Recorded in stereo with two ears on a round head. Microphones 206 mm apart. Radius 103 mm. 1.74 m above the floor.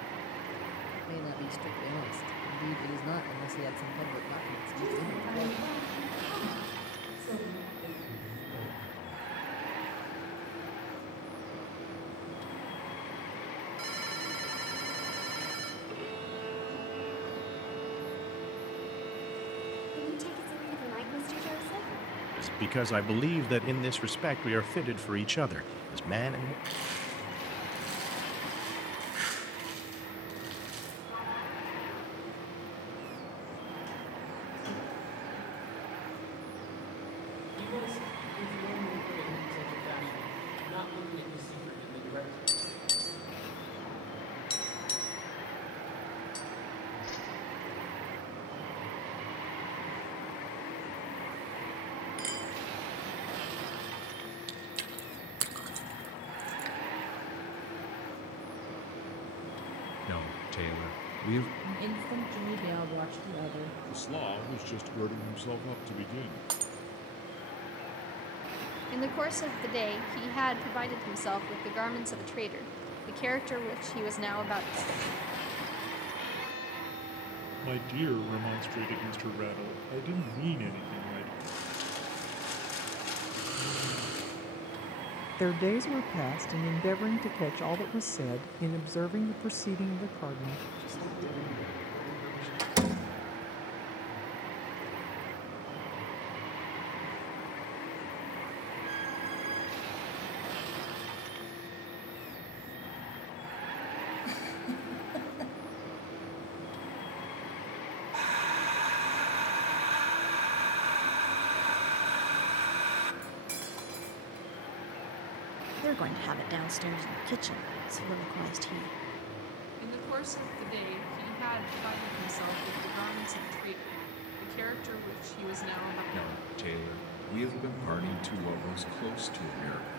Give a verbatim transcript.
may not be strictly honest. Indeed, it is not unless he had some public documents mixed in with the Because I believe that in this respect we are fitted for each other, as man and woman. We've... An instant Jimmy Dale watched the other. The Slav was just girding himself up to begin. In the course of the day, he had provided himself with the garments of a trader, the character which he was now about to see. My dear, remonstrated Mister Rattle, I didn't mean anything, my dear. Their days were passed in endeavoring to catch all that was said, in observing the proceeding of the cardinal. They're going to have it downstairs in the kitchen, soliloquized he. In the course of the day, he had provided himself with the garments of a trader, the character which he was now about. No, Taylor, we have been parting to logos close to America.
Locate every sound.
1.0 s a man speaking: 35° left (ahead or behind), 0.9 m
4.8 s a woman speaking: 70° right (ahead or behind), 6.5 m
7.8 s a man speaking: 30° right (ahead or behind), 8.5 m
13.8 s a ringtone: 75° right (ahead or behind), 7.5 m
15.9 s a violin: 25° right (ahead or behind), 5 m
19.9 s a woman speaking: centre (ahead or behind), 3 m
22.3 s a man speaking: centre (ahead or behind), 0.5 m
26.6 s crushing: 70° right (ahead or behind), 9.5 m
31.1 s a sliding door: 30° left (ahead or behind), 4.5 m
37.6 s a man speaking: 20° right (ahead or behind), 9 m
42.5 s tapping: 20° left (ahead or behind), 3.5 m
47.0 s a whoosh: 60° left (ahead or behind), 7.5 m
52.2 s a clink: 40° right (ahead or behind), 4.5 m
54.5 s chewing: 85° right, 2.5 m
60.1 s a man speaking: 60° left (ahead or behind), 0.7 m
61.6 s a woman speaking: 40° right (ahead or behind), 1.2 m
63.9 s a man speaking: 25° left (ahead or behind), 0.7 m
66.5 s breaking glass: 20° right (ahead or behind), 1.3 m
68.9 s a woman speaking: 5° left (ahead or behind), 1.0 m
74.7 s tearing paper: 40° right (ahead or behind), 4.5 m
76.1 s a violin: 70° left (ahead or behind), 4.5 m
77.6 s a man speaking: 40° right (ahead or behind), 1.5 m
81.4 s crumpling: 85° left, 3.5 m
83.3 s snoring: 60° right (ahead or behind), 9 m
85.4 s a woman speaking: 10° left (ahead or behind), 0.6 m
90.8 s a man speaking: 55° left (ahead or behind), 7 m
92.6 s a door slam: 15° right (ahead or behind), 1.7 m
98.8 s a squeak: 25° right (ahead or behind), 0.6 m
104.2 s a giggle: 15° left (ahead or behind), 3 m
108.1 s breathing: 30° right (ahead or behind), 1.3 m
113.2 s cutlery clinking: 10° right (ahead or behind), 4 m
115.8 s a woman speaking: 55° right (ahead or behind), 0.6 m
119.8 s a woman speaking: 70° right (ahead or behind), 1.8 m
126.1 s a man speaking: 50° left (ahead or behind), 3 m